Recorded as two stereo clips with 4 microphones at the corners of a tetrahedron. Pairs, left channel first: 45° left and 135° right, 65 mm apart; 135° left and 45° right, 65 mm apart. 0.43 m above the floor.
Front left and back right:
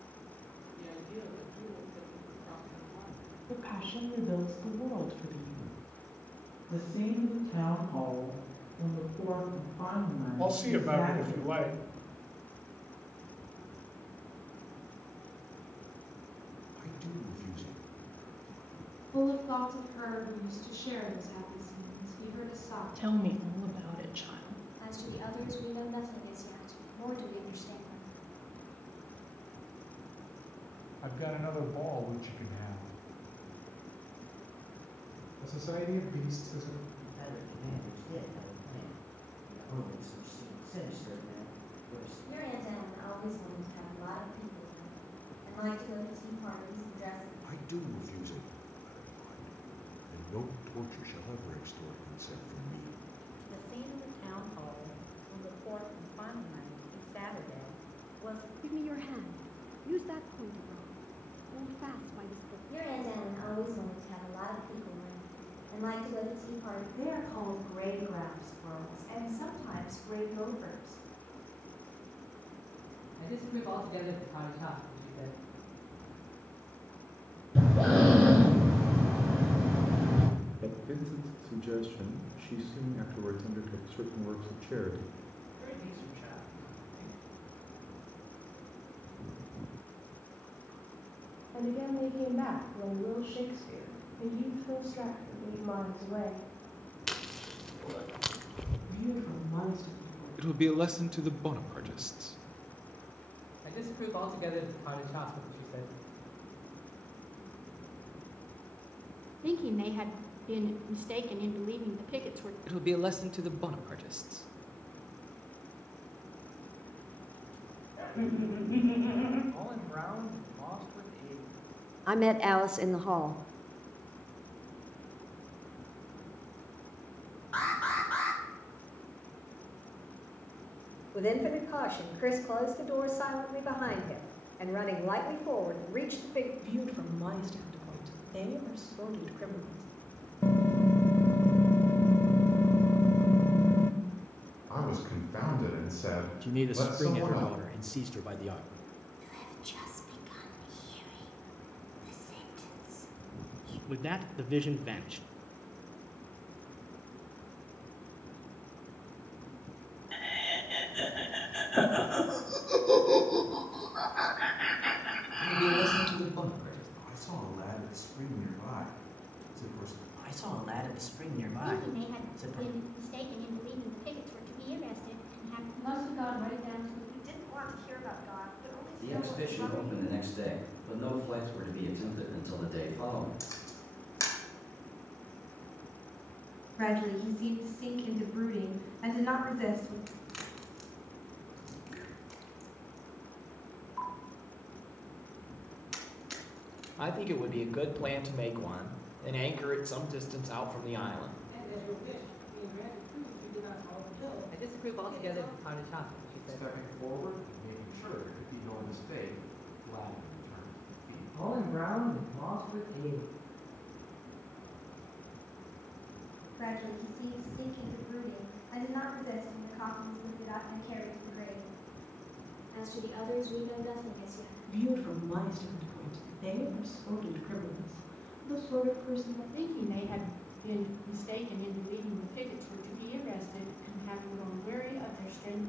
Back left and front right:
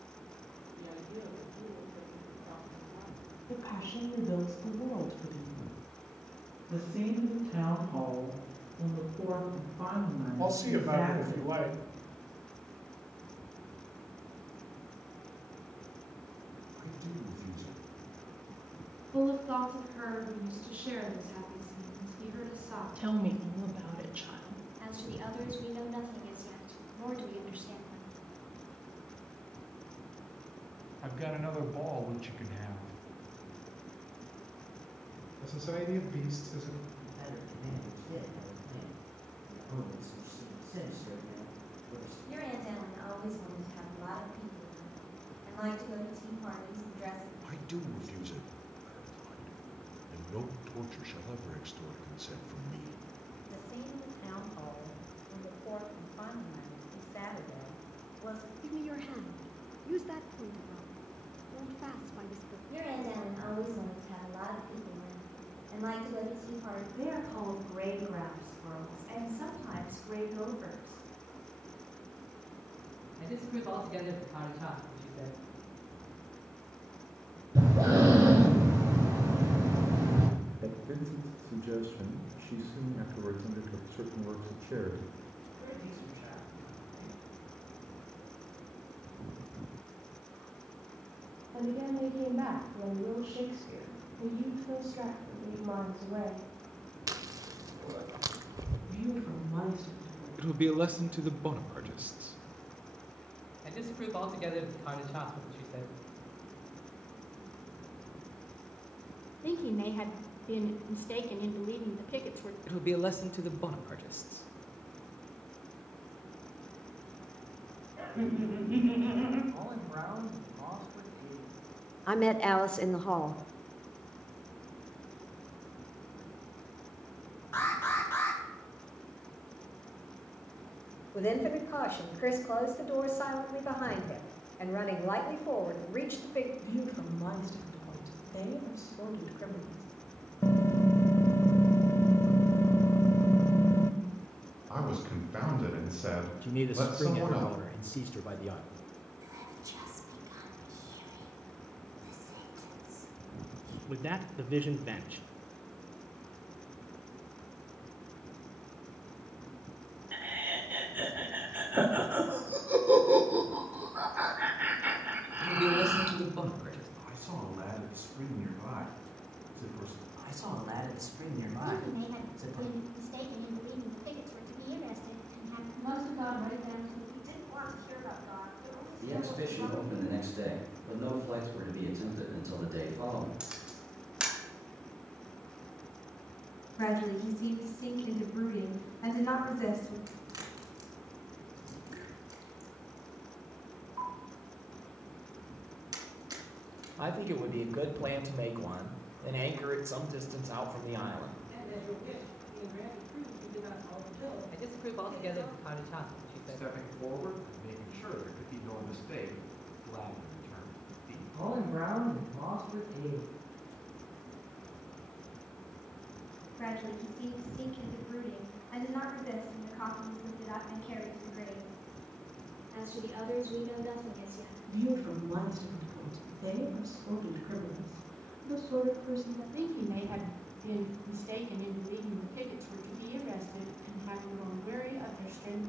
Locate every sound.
0.8 s a woman speaking: 35° right, 7 m
3.5 s a woman speaking: 115° left, 2.5 m
6.7 s a woman speaking: 15° left, 4.5 m
10.4 s a man speaking: 60° right, 2 m
16.8 s a man speaking: 35° right, 3 m
19.1 s a woman speaking: 20° left, 4.5 m
22.9 s a woman speaking: 80° right, 1.3 m
24.8 s a woman speaking: 20° left, 3 m
31.0 s a man speaking: 45° left, 2 m
35.4 s a man speaking: 55° left, 5 m
36.9 s a man speaking: 15° right, 3.5 m
42.3 s a woman speaking: 45° left, 3 m
47.4 s a man speaking: 35° left, 1.1 m
53.5 s a woman speaking: 105° left, 2 m
58.6 s a woman speaking: 110° right, 0.9 m
62.7 s a woman speaking: 5° right, 2 m
67.0 s a woman speaking: 10° left, 5 m
73.2 s a man speaking: 25° left, 4 m
77.5 s breathing: 35° right, 7 m
80.6 s a man speaking: 65° right, 1.5 m
85.5 s a man speaking: 20° right, 8 m
91.5 s a woman speaking: 10° right, 1.9 m
97.1 s chewing: 40° right, 0.6 m
98.9 s a woman speaking: 25° left, 4.5 m
100.4 s a man speaking: 75° right, 0.8 m
103.6 s a man speaking: 55° left, 2.5 m
109.4 s a woman speaking: 170° left, 1.3 m
112.7 s a man speaking: 165° left, 0.9 m
118.0 s laughter: 15° left, 3 m
119.5 s a man speaking: 40° right, 2.5 m
122.1 s a woman speaking: 175° left, 0.8 m
127.5 s an alarm: 105° left, 3 m
131.1 s a woman speaking: 90° left, 1.7 m
136.6 s a woman speaking: 145° left, 2.5 m
140.4 s typing on a keyboard: 95° left, 0.5 m
144.7 s a man speaking: 25° left, 2 m
146.4 s a man speaking: 120° left, 0.8 m
149.2 s whispering: 35° right, 2 m
153.9 s a man speaking: 70° right, 0.9 m
160.1 s laughter: 30° right, 1.1 m
165.4 s a man speaking: 40° left, 3.5 m
167.0 s a man speaking: 10° left, 3.5 m
170.2 s a man speaking: 50° right, 3 m
171.6 s a woman speaking: 25° right, 2.5 m
175.8 s a woman speaking: 45° right, 3.5 m
177.1 s a woman speaking: 50° right, 3.5 m
179.0 s a man speaking: 10° right, 6 m
183.4 s a camera shutter: 30° left, 2.5 m
186.8 s a woman speaking: 110° left, 4.5 m
190.1 s a crack: 45° right, 2.5 m
197.0 s a man speaking: 25° right, 1.7 m
201.5 s a man speaking: 5° left, 4.5 m
204.5 s a man speaking: 90° left, 1.2 m
206.5 s a man speaking: 70° left, 4 m
211.3 s a man speaking: 5° right, 6.5 m
216.6 s a woman speaking: 70° left, 3 m
222.7 s a woman speaking: 10° left, 6.5 m
224.7 s a woman speaking: 35° right, 4.5 m
229.5 s a woman speaking: 5° right, 3 m